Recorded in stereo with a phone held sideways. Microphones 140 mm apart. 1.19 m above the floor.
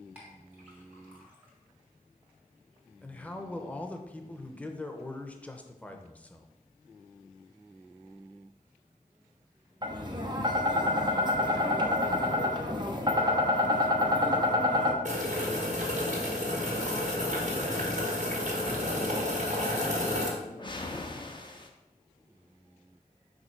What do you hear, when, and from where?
0.1 s a clink: 10° right (ahead or behind), 2.5 m
3.0 s a man speaking: 10° left (ahead or behind), 0.7 m
9.8 s tapping: 30° right (ahead or behind), 0.9 m
15.1 s boiling: 55° right (ahead or behind), 1.6 m
20.4 s a whoosh: 30° left (ahead or behind), 0.7 m